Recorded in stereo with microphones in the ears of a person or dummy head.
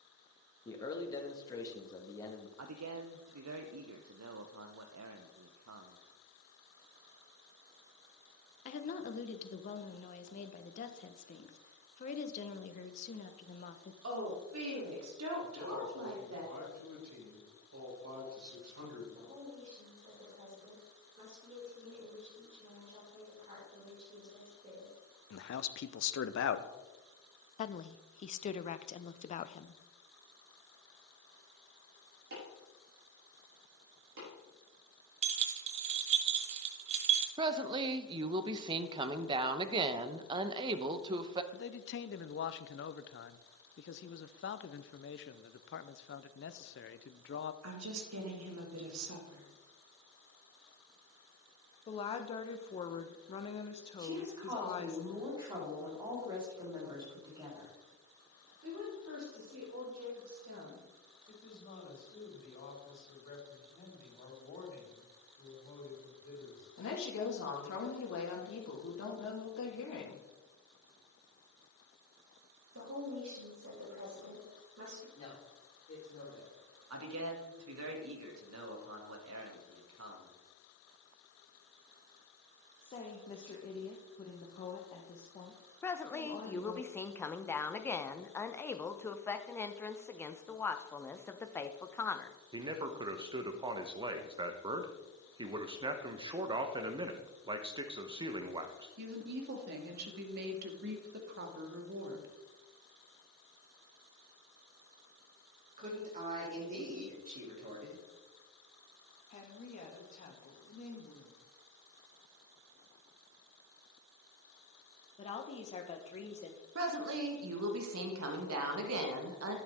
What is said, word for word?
The early demonstrations of the enemy. I began to be very eager to know upon what errand he had come. I have not alluded to the well-known noise made by the Death's Head Sphinx, for it is generally heard soon after the moth has... Oh, Phoenix, don't talk like that. five to a team, all five to six hundred. The whole nation, said the president, must be a team in which each man shall play the part for which he has been fitted. And the house people stirred about. Suddenly, he stood erect and looked about him. Presently, you will be seen coming down again, unable to affect... They detained him in Washington overtime because he was a fount of information the departments found it necessary to draw up... I'm just getting him a bit of supper. The lad darted forward, running on his toes. She's causing more trouble when all the rest of the members put together. We went first to see old Jacob Stone. It was not assumed the office of representing or warning to a motive of bitterness. And then she goes on throwing the weight on people who don't know what they're hearing. The whole nation, said the president, must... No, it's no good. I began to be very eager to know upon what errand he had come. Say, Mister Idiot, put in the poet at this point. Presently, you will be seen coming down again, unable to effect an entrance against the watchfulness of the faithful Connor. He never could have stood upon his legs, that bird. He would have snapped them short off in a minute, like sticks of sealing wax. He is an evil thing and should be made to reap the proper reward. Couldn't I, indeed, she retorted. Henrietta Temple in England. But all these are but dreams, and presently you will be seen coming down again.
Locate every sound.
0.7 s a man speaking: 20° left (ahead or behind), 1.7 m
2.6 s a man speaking: 85° right, 0.7 m
8.7 s a woman speaking: 40° left (ahead or behind), 1.1 m
14.0 s a woman speaking: 85° right, 3 m
15.4 s a man speaking: 80° right, 5.5 m
19.1 s a woman speaking: 35° right (ahead or behind), 5.5 m
25.3 s a man speaking: 65° left (ahead or behind), 0.8 m
27.6 s a woman speaking: 40° left (ahead or behind), 0.6 m
32.3 s chopping: 65° right (ahead or behind), 5.5 m
35.2 s keys jangling: 40° right (ahead or behind), 0.8 m
37.4 s a woman speaking: 25° right (ahead or behind), 0.7 m
41.5 s a man speaking: 50° left (ahead or behind), 0.6 m
47.6 s a woman speaking: 80° right, 1.9 m
51.9 s a woman speaking: 35° left (ahead or behind), 0.8 m
54.0 s a woman speaking: 20° right (ahead or behind), 3.5 m
58.6 s a woman speaking: 70° right (ahead or behind), 4.5 m
61.3 s a man speaking: 45° left (ahead or behind), 4 m
66.8 s a woman speaking: 80° left, 1.8 m
72.7 s a woman speaking: 70° right (ahead or behind), 5.5 m
75.2 s a man speaking: 40° left (ahead or behind), 3.5 m
76.9 s a man speaking: 75° right (ahead or behind), 2.5 m
82.8 s a woman speaking: 35° left (ahead or behind), 1.3 m
85.8 s a woman speaking: 15° left (ahead or behind), 0.7 m
92.5 s a man speaking: 25° right (ahead or behind), 1.0 m
99.0 s a woman speaking: 60° right (ahead or behind), 1.9 m
105.8 s a man speaking: 40° right (ahead or behind), 3 m
109.3 s a woman speaking: 45° left (ahead or behind), 2.5 m
115.2 s a woman speaking: 35° left (ahead or behind), 1.4 m
116.8 s a woman speaking: 80° right, 1.4 m